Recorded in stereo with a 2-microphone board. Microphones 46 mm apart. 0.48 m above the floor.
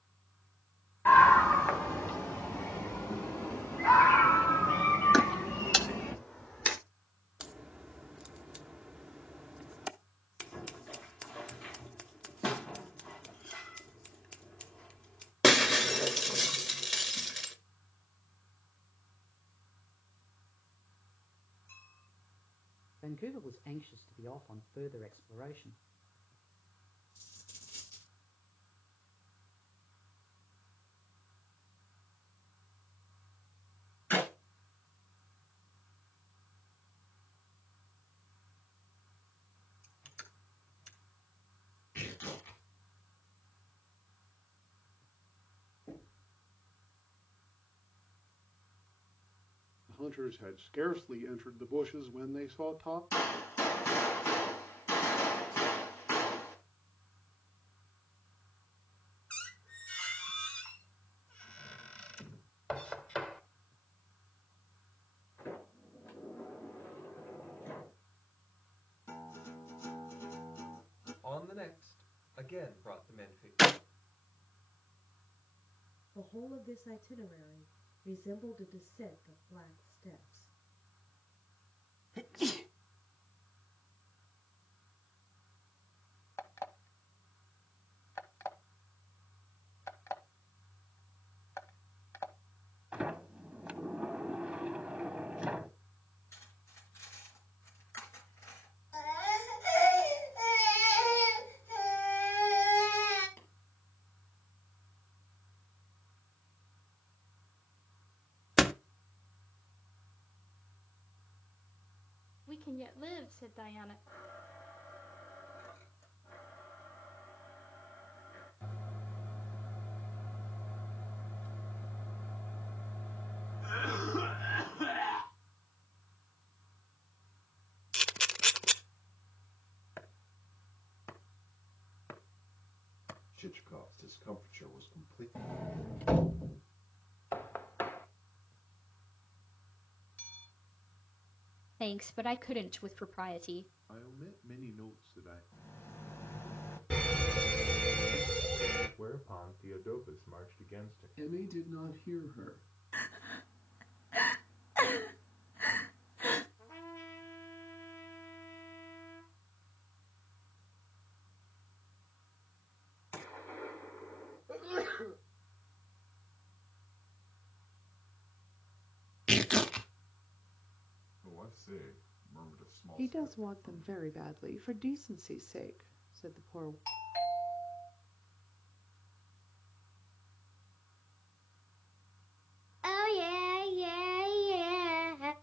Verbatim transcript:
Vancouver was anxious to be off on further exploration. The hunters had scarcely entered the bushes when they saw Top. On the next, again brought the Menfee. The whole of this itinerary resembled a descent of black steps. We can yet live, said Diana. Chichikov's discomfiture was complete. Thanks, but I couldn't with propriety. I omit many notes that I... Whereupon Theodopus marched against her. Emmy did not hear her. Say, murmured a small He does step. want them very badly, for decency's sake, said the poor... Oh, yeah, yeah, yeah.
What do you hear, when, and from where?
1.1 s a scream: 50° left (ahead or behind), 4 m; by 6.1 s 75° left (ahead or behind), 7.5 m
5.1 s footsteps: 5° left (ahead or behind), 1.5 m; by 6.8 s 35° left (ahead or behind), 1.7 m
7.4 s a crack: 15° right (ahead or behind), 0.8 m
10.4 s scissors: 20° left (ahead or behind), 1.2 m
15.4 s breaking glass: centre (ahead or behind), 0.9 m
21.7 s a bell: 60° left (ahead or behind), 7 m
23.0 s a man speaking: 45° left (ahead or behind), 0.9 m
27.1 s a dropped coin: 75° left (ahead or behind), 9 m
34.1 s a clap: 55° left (ahead or behind), 5 m
39.8 s crushing: 30° left (ahead or behind), 2.5 m
42.0 s tearing paper: 55° left (ahead or behind), 4 m
45.9 s knocking: 75° left (ahead or behind), 5.5 m
49.9 s a man speaking: 10° right (ahead or behind), 1.2 m
53.1 s a gunshot: 75° left (ahead or behind), 4 m
59.3 s a squeak: 30° left (ahead or behind), 1.9 m
62.7 s knocking: 20° left (ahead or behind), 1.5 m
65.4 s a sliding door: 60° left (ahead or behind), 7.5 m
69.1 s a guitar: 70° left (ahead or behind), 9.5 m
71.2 s a woman speaking: 40° left (ahead or behind), 3 m
73.6 s a clap: centre (ahead or behind), 0.5 m
76.2 s a woman speaking: 75° left (ahead or behind), 7 m
82.2 s a sneeze: centre (ahead or behind), 0.9 m
86.4 s an alarm clock: 70° left (ahead or behind), 1.2 m
92.9 s a sliding door: 20° right (ahead or behind), 1.2 m
96.3 s cutlery clinking: 85° left, 4.5 m
98.9 s a baby crying: 55° left (ahead or behind), 5.5 m
103.4 s tapping: 55° left (ahead or behind), 4 m
108.6 s a door slam: centre (ahead or behind), 0.7 m
112.5 s a woman speaking: 25° left (ahead or behind), 1.6 m
114.1 s a blender: 75° left (ahead or behind), 7.5 m
118.6 s a microwave: 45° left (ahead or behind), 1.9 m
123.6 s a cough: 70° left (ahead or behind), 4 m
127.9 s a camera shutter: 15° left (ahead or behind), 0.8 m
130.0 s chopping: 60° left (ahead or behind), 0.9 m
133.4 s a man speaking: 65° left (ahead or behind), 8.5 m
135.3 s a sliding door: 35° left (ahead or behind), 2.0 m
137.3 s knocking: 50° left (ahead or behind), 0.7 m
140.2 s a bell: 35° left (ahead or behind), 3 m
141.8 s a woman speaking: 20° left (ahead or behind), 0.7 m
143.9 s a man speaking: 15° left (ahead or behind), 1.4 m
145.5 s a rattle: 60° left (ahead or behind), 1.1 m
146.9 s a fire alarm: 20° left (ahead or behind), 2 m
149.0 s a man speaking: 40° left (ahead or behind), 1.7 m
151.2 s a woman speaking: 70° left (ahead or behind), 5 m
152.9 s crying: 45° left (ahead or behind), 0.5 m
156.6 s a trumpet: 80° left, 2 m
163.1 s a gunshot: 55° left (ahead or behind), 5 m
164.5 s a sneeze: 25° right (ahead or behind), 1.1 m
169.3 s tearing paper: 15° left (ahead or behind), 0.7 m
171.2 s a man speaking: 75° left (ahead or behind), 4.5 m
173.0 s a woman speaking: 15° right (ahead or behind), 0.7 m
176.9 s a doorbell: 75° left (ahead or behind), 6 m
182.8 s singing: 20° right (ahead or behind), 1.0 m